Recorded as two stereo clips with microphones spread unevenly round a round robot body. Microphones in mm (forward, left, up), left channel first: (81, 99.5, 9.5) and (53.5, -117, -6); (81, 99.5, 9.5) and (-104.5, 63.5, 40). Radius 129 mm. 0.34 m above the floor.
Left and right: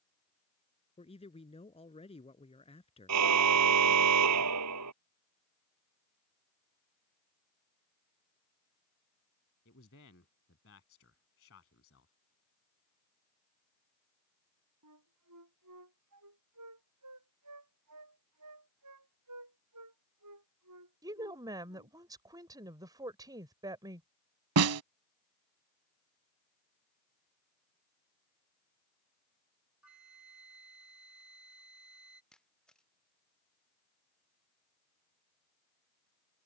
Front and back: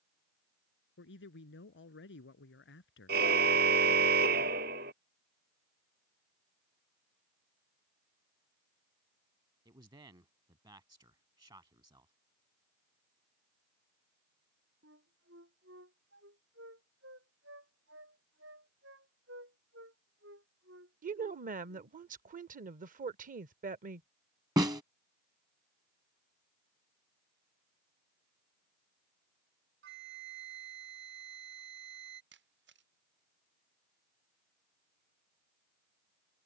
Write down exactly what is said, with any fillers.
Or either we know already what we are after, It was then that Baxter shot himself. You know, ma'am, that once Quentin of the fourteenth bet me...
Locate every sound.
1.0 s a man speaking: 20° left
3.1 s a car horn: 115° right
9.7 s a man speaking: 120° left
14.8 s a flute: 120° right
21.0 s a woman speaking: 155° right
24.6 s a snare drum: 90° right
29.8 s a flute: 175° left
32.3 s a camera shutter: 170° left